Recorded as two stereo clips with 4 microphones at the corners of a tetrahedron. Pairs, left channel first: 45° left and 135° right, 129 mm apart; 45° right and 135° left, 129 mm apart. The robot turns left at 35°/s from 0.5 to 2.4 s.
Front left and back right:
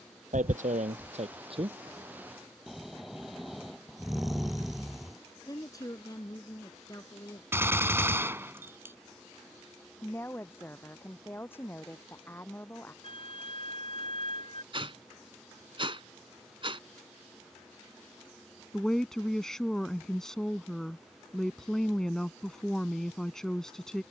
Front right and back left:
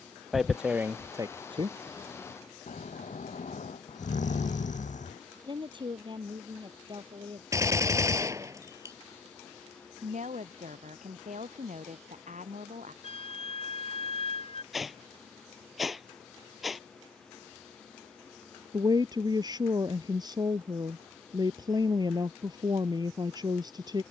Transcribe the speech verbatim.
Pipetteering, take two. Then the two of them moving as stealthily as possible. No observer can fail to notice the admirable The way to reassure and console her lay plainly enough before me if I chose to take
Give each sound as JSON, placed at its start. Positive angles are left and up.
{"t": 0.3, "sound": "tearing paper", "azimuth_deg": -140}
{"t": 2.7, "sound": "snoring", "azimuth_deg": -45}
{"t": 5.5, "sound": "a woman speaking", "azimuth_deg": 100}
{"t": 7.5, "sound": "a gunshot", "azimuth_deg": 170}
{"t": 10.0, "sound": "a woman speaking", "azimuth_deg": 120}
{"t": 13.0, "sound": "a flute", "azimuth_deg": 0}
{"t": 14.7, "sound": "a whoosh", "azimuth_deg": -135}
{"t": 18.7, "sound": "a woman speaking", "azimuth_deg": 130}